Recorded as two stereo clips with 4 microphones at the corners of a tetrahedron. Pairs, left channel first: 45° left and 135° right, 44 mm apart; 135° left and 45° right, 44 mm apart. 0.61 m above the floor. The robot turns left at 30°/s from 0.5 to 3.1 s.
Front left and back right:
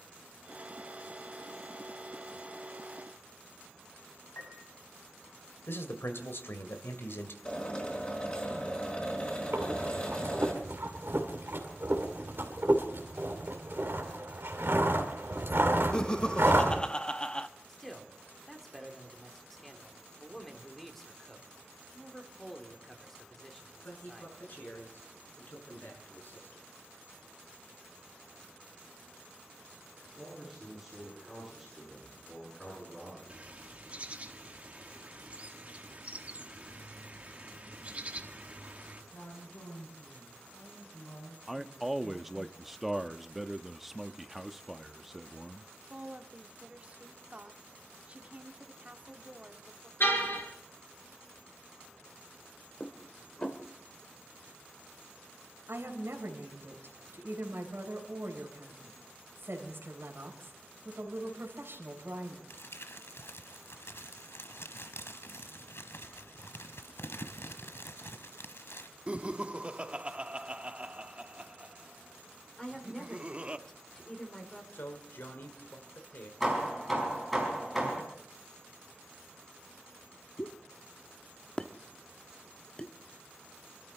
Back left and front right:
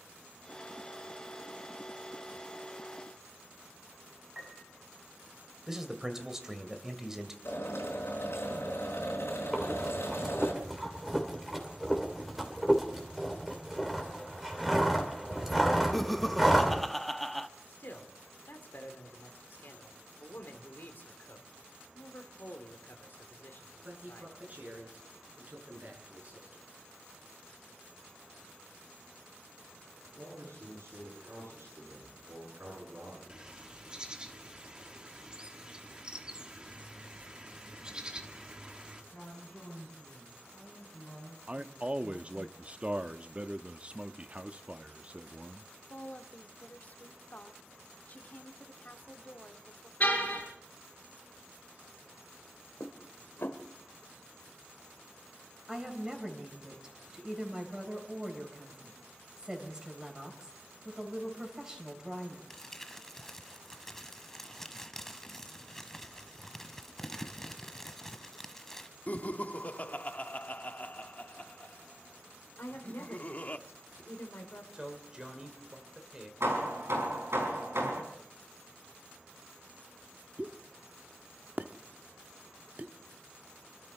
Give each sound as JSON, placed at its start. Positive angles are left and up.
{"t": 4.3, "sound": "a piano", "azimuth_deg": 25, "distance_m": 5.5}
{"t": 5.7, "sound": "a man speaking", "azimuth_deg": 35, "distance_m": 2.0}
{"t": 7.5, "sound": "a drill", "azimuth_deg": 110, "distance_m": 4.5}
{"t": 9.5, "sound": "breathing", "azimuth_deg": -130, "distance_m": 2.5}
{"t": 15.9, "sound": "laughter", "azimuth_deg": 50, "distance_m": 0.6}
{"t": 17.7, "sound": "a man speaking", "azimuth_deg": 130, "distance_m": 2.0}
{"t": 23.8, "sound": "a man speaking", "azimuth_deg": 5, "distance_m": 6.5}
{"t": 30.0, "sound": "a man speaking", "azimuth_deg": -40, "distance_m": 9.0}
{"t": 33.3, "sound": "a bird", "azimuth_deg": -100, "distance_m": 1.3}
{"t": 39.1, "sound": "a woman speaking", "azimuth_deg": 70, "distance_m": 4.5}
{"t": 41.5, "sound": "a man speaking", "azimuth_deg": -50, "distance_m": 0.6}
{"t": 45.9, "sound": "a woman speaking", "azimuth_deg": 175, "distance_m": 1.3}
{"t": 50.0, "sound": "a car horn", "azimuth_deg": 80, "distance_m": 4.5}
{"t": 52.8, "sound": "dishes clattering", "azimuth_deg": 110, "distance_m": 1.7}
{"t": 55.7, "sound": "a woman speaking", "azimuth_deg": -120, "distance_m": 3.5}
{"t": 62.5, "sound": "crumpling", "azimuth_deg": 55, "distance_m": 1.0}
{"t": 69.1, "sound": "laughter", "azimuth_deg": 175, "distance_m": 0.8}
{"t": 72.6, "sound": "a woman speaking", "azimuth_deg": 120, "distance_m": 2.0}
{"t": 74.7, "sound": "a man speaking", "azimuth_deg": 25, "distance_m": 2.5}
{"t": 76.4, "sound": "hammering", "azimuth_deg": -45, "distance_m": 4.5}
{"t": 80.4, "sound": "a pop", "azimuth_deg": -15, "distance_m": 0.9}